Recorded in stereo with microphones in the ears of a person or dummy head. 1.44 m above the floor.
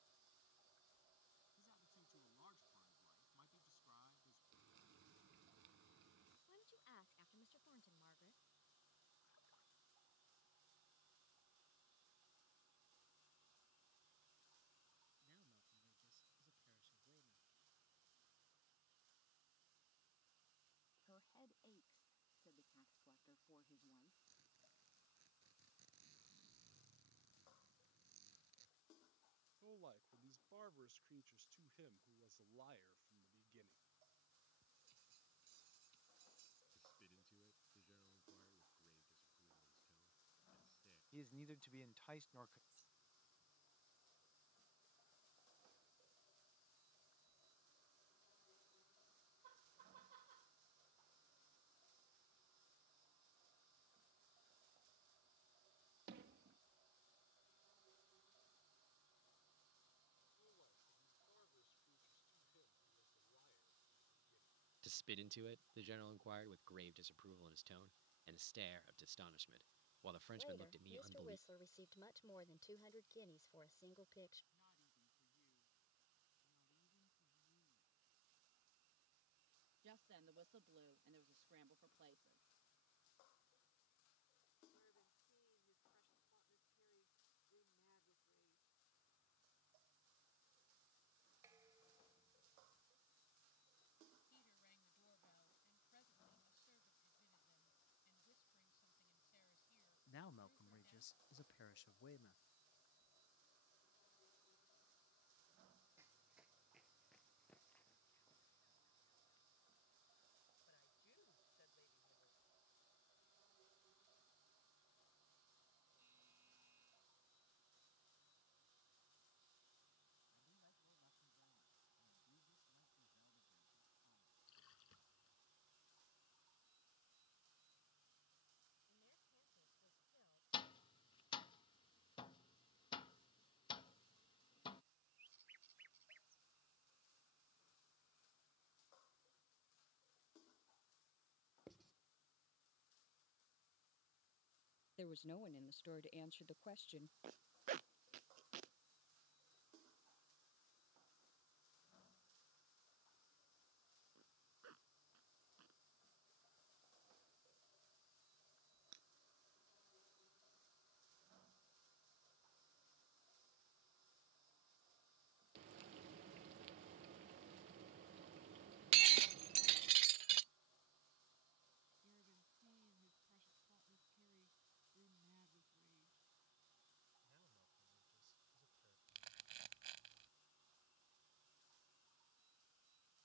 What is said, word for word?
His attitude to a large part of life might be described as... Why don't you ask after Mister Thornton, Margaret? Now Malcolm Regis is a parish of Weymouth. Her head aches, said the tax collector for his wife. So alike were these barbarous creatures to him who was a liar from the beginning. To spit into it, the general inquired with grave disapproval in his tone. Instead, he is neither to be enticed nor... To spit into it, the general inquired with grave disapproval in his tone, and a stare of astonishment, while the Frenchman Later, looked at me unbelievingly. Mister Whistler received much more than two hundred guineas for a single picture. Not even for you. Not even for you. Just then, the whistle blew, and there was a scramble for places. Mervyn, seeing his precious plot miscarried, grew mad with rage. Peter rang the doorbell, and presently a servant admitted them, and whispering something in Sarah's ear... Now Malcolm Regis is a parish of Weymouth. But I do, said Lady Hibbert. I do like Lord Rufford very much, and I do dislike Griselda Bridget also. And Mayor Cantus was killed. There was no one in the store to answer the question. Mervyn, seeing his precious plot miscarry, grew mad with rage. Now Malcolm Regis is a parish.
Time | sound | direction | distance
1.6 | a man speaking | 75° left (ahead or behind) | ?
4.5 | frying | 55° right (ahead or behind) | ?
6.5 | a woman speaking | 60° left (ahead or behind) | ?
9.2 | a splash | 80° left | ?
15.2 | a man speaking | 55° right (ahead or behind) | ?
21.1 | a woman speaking | 20° left (ahead or behind) | ?
24.3 | a zipper | 80° right | ?
29.6 | a man speaking | 60° right (ahead or behind) | ?
34.6 | a bell | 60° right (ahead or behind) | ?
36.7 | a man speaking | centre (ahead or behind) | ?
41.1 | a man speaking | 5° left (ahead or behind) | ?
42.7 | a bird | 5° right (ahead or behind) | ?
49.4 | laughter | 50° right (ahead or behind) | ?
56.1 | hammering | 60° right (ahead or behind) | ?
60.4 | a man speaking | 65° left (ahead or behind) | ?
64.8 | a man speaking | 65° right (ahead or behind) | ?
70.4 | a woman speaking | 15° left (ahead or behind) | ?
74.5 | a woman speaking | 65° left (ahead or behind) | ?
79.8 | a woman speaking | 70° right (ahead or behind) | ?
84.7 | a woman speaking | 75° left (ahead or behind) | ?
91.4 | dishes clattering | 20° right (ahead or behind) | ?
94.3 | a woman speaking | 45° left (ahead or behind) | ?
100.1 | a man speaking | 60° left (ahead or behind) | ?
106.0 | running footsteps | 15° right (ahead or behind) | ?
110.7 | a woman speaking | 60° left (ahead or behind) | ?
116.0 | a buzzer | 15° right (ahead or behind) | ?
120.3 | a man speaking | 75° left (ahead or behind) | ?
124.5 | a splash | 75° left (ahead or behind) | ?
128.9 | a woman speaking | 80° left | ?
130.5 | tapping | 25° left (ahead or behind) | ?
135.2 | a bird | 15° right (ahead or behind) | ?
141.7 | writing | 5° right (ahead or behind) | ?
145.0 | a woman speaking | 40° left (ahead or behind) | ?
147.2 | a zipper | 45° right (ahead or behind) | ?
154.2 | a zipper | 85° right | ?
158.9 | breaking glass | 85° right | ?
165.6 | frying | 30° right (ahead or behind) | ?
168.9 | breaking glass | 35° right (ahead or behind) | ?
172.0 | a woman speaking | 45° right (ahead or behind) | ?
177.2 | a man speaking | 70° right (ahead or behind) | ?
179.1 | crumpling | 25° right (ahead or behind) | ?